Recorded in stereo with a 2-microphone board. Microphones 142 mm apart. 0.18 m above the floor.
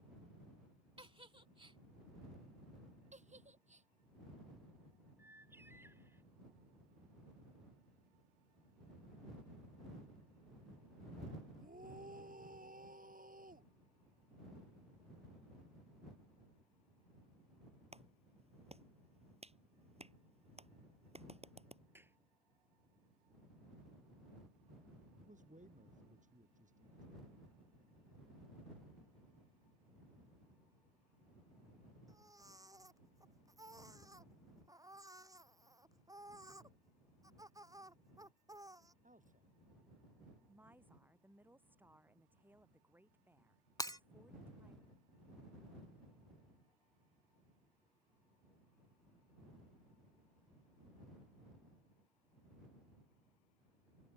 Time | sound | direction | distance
1.0 | a giggle | 40° right (ahead or behind) | ?
3.1 | a giggle | 60° right (ahead or behind) | ?
5.2 | a bird | 15° right (ahead or behind) | ?
11.6 | a scream | 80° right | ?
17.9 | a clap | 45° right (ahead or behind) | ?
21.9 | a clap | 15° right (ahead or behind) | ?
25.2 | a man speaking | 60° right (ahead or behind) | ?
32.1 | a baby crying | 25° right (ahead or behind) | ?
39.0 | a man speaking | 65° right (ahead or behind) | ?
40.5 | a woman speaking | 15° right (ahead or behind) | ?
43.8 | breaking glass | 30° left (ahead or behind) | ?